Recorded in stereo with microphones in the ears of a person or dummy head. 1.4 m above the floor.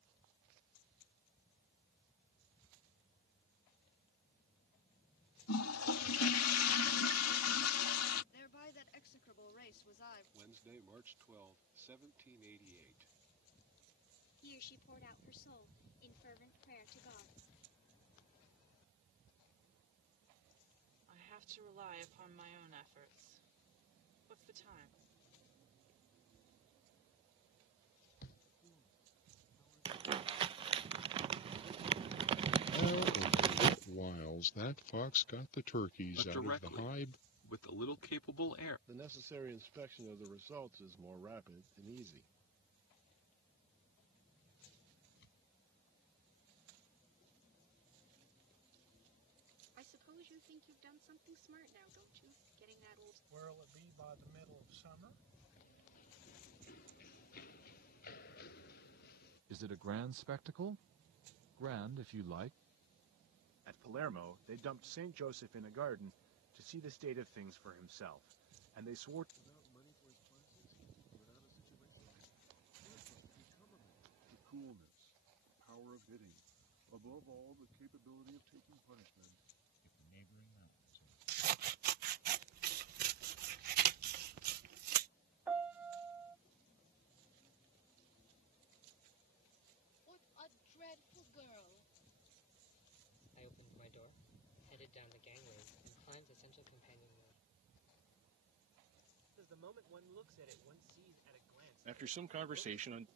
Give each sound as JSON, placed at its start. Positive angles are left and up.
{"t": 5.5, "sound": "a toilet flushing", "side_deg": 85}
{"t": 8.3, "sound": "a woman speaking", "side_deg": 50}
{"t": 10.3, "sound": "a man speaking", "side_deg": -10}
{"t": 14.4, "sound": "a woman speaking", "side_deg": 50}
{"t": 21.1, "sound": "a woman speaking", "side_deg": -45}
{"t": 24.7, "sound": "a thud", "side_deg": 45}
{"t": 28.4, "sound": "a man speaking", "side_deg": 15}
{"t": 29.9, "sound": "crumpling", "side_deg": -25}
{"t": 32.8, "sound": "a man speaking", "side_deg": 40}
{"t": 36.2, "sound": "a man speaking", "side_deg": 85}
{"t": 38.9, "sound": "a man speaking", "side_deg": -15}
{"t": 45.1, "sound": "tearing paper", "side_deg": 60}
{"t": 49.8, "sound": "a woman speaking", "side_deg": -50}
{"t": 53.3, "sound": "a man speaking", "side_deg": -65}
{"t": 55.6, "sound": "running footsteps", "side_deg": 40}
{"t": 59.5, "sound": "a man speaking", "side_deg": -65}
{"t": 63.7, "sound": "a man speaking", "side_deg": -75}
{"t": 69.3, "sound": "a man speaking", "side_deg": 15}
{"t": 74.3, "sound": "a man speaking", "side_deg": -80}
{"t": 79.8, "sound": "a man speaking", "side_deg": 50}
{"t": 81.3, "sound": "scissors", "side_deg": -50}
{"t": 85.5, "sound": "a piano", "side_deg": -5}
{"t": 90.1, "sound": "a woman speaking", "side_deg": 35}
{"t": 93.4, "sound": "a man speaking", "side_deg": 35}
{"t": 99.4, "sound": "a man speaking", "side_deg": -75}
{"t": 101.8, "sound": "a man speaking", "side_deg": -35}